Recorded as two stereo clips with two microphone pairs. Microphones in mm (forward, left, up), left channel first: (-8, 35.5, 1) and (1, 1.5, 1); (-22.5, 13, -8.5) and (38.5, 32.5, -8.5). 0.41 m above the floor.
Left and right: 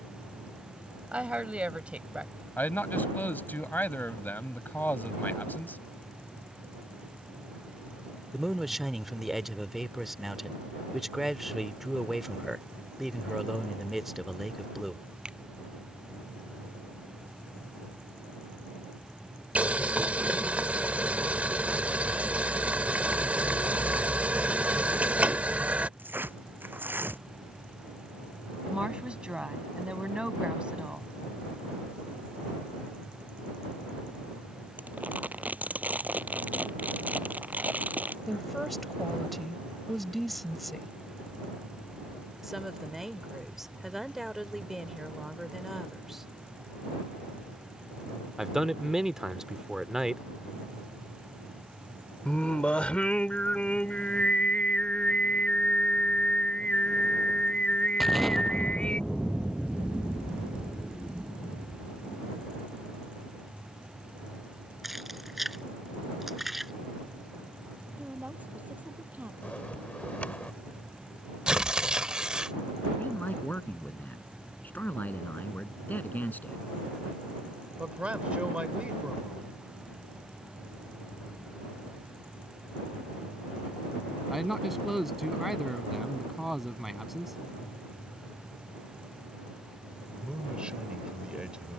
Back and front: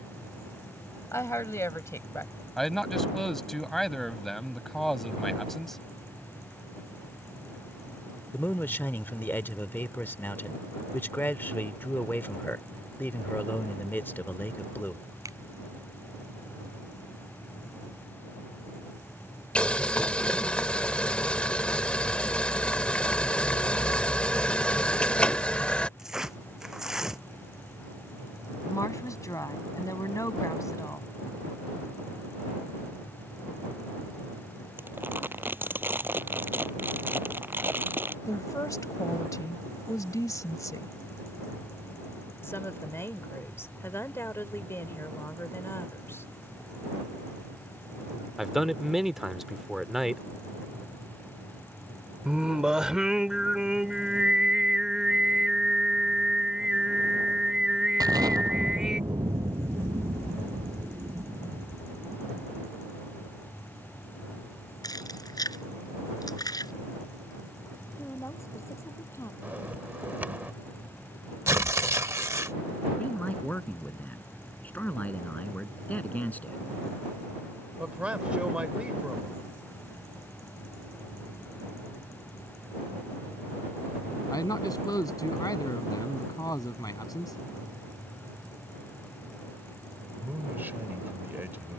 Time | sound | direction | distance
1.1 | a woman speaking | 125° right | ?
2.6 | a man speaking | 115° left | ?
8.3 | a man speaking | 155° right | ?
15.2 | a finger snap | 15° right | ?
19.6 | boiling | 95° right | ?
26.0 | tearing paper | 65° right | ?
28.7 | a woman speaking | 135° right | ?
34.8 | crumpling | 40° right | ?
38.3 | a woman speaking | 170° right | ?
42.4 | a woman speaking | 150° right | ?
48.4 | a man speaking | 50° right | ?
52.2 | singing | 90° left | ?
58.0 | an explosion | 15° left | ?
64.8 | keys jangling | 160° right | ?
68.0 | a woman speaking | 115° right | ?
69.4 | a bell | 75° left | ?
71.5 | tearing paper | 15° right | ?
73.0 | a man speaking | 135° left | ?
77.8 | a man speaking | 45° right | ?
84.3 | a man speaking | 160° right | ?
90.2 | a man speaking | 25° right | ?